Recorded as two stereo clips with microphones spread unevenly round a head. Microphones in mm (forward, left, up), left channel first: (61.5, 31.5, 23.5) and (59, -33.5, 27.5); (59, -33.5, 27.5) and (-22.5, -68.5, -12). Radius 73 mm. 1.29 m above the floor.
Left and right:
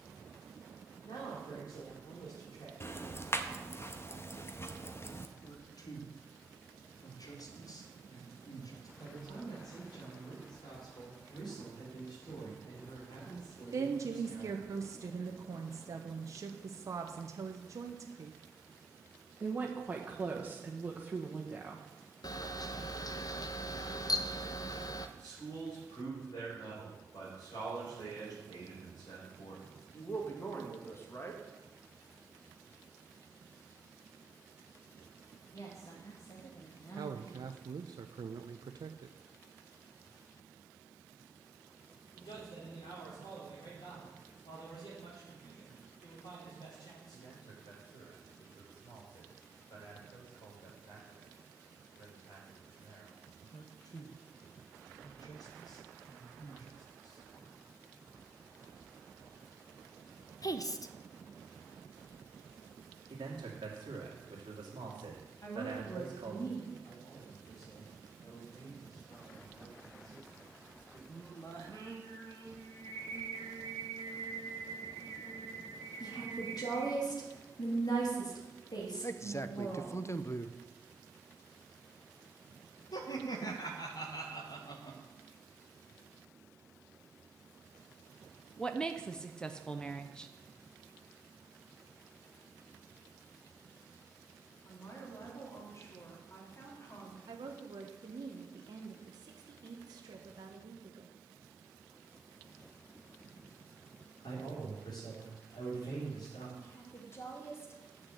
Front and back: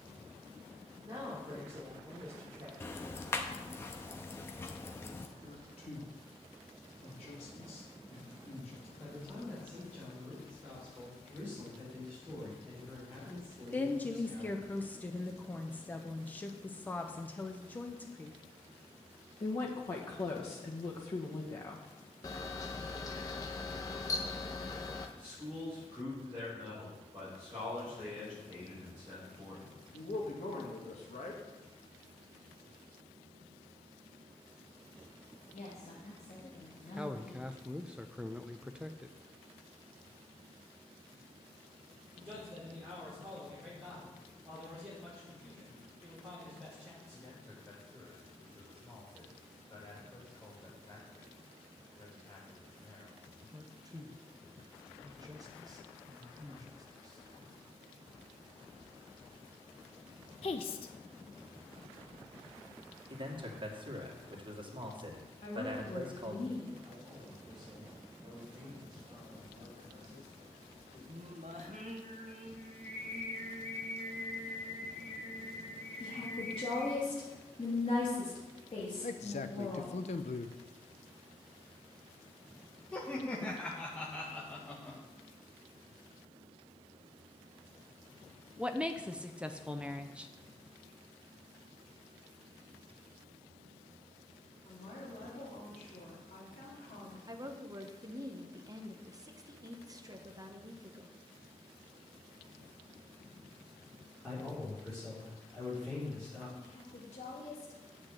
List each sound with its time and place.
1.1 s a woman speaking: 135° left, 3.5 m
2.8 s ticking: 50° left, 0.7 m
5.4 s a man speaking: 65° left, 2 m
9.0 s a man speaking: 125° left, 4 m
13.7 s a woman speaking: 55° right, 0.9 m
19.4 s a woman speaking: 20° right, 1.3 m
22.2 s a camera shutter: 75° left, 0.6 m
25.2 s a man speaking: 130° left, 5.5 m
29.9 s a man speaking: 40° left, 2.5 m
35.5 s a woman speaking: 55° left, 1.6 m
37.0 s a man speaking: 75° right, 0.6 m
42.1 s a man speaking: 120° left, 5 m
47.1 s a man speaking: 90° left, 5.5 m
53.5 s a man speaking: 140° left, 1.1 m
60.4 s a woman speaking: 60° left, 0.8 m
63.1 s a man speaking: 125° right, 2 m
65.4 s a woman speaking: 55° left, 2.0 m
66.8 s a man speaking: 145° left, 5.5 m
71.1 s singing: 160° left, 1.0 m
76.0 s a woman speaking: 80° left, 3 m
79.0 s a man speaking: 40° left, 0.6 m
82.9 s laughter: 115° left, 1.6 m
88.6 s a woman speaking: 160° left, 0.6 m
94.7 s a woman speaking: 45° left, 3 m
97.3 s a woman speaking: 120° right, 1.3 m
104.2 s a man speaking: 115° left, 4 m
106.6 s a woman speaking: 40° left, 3 m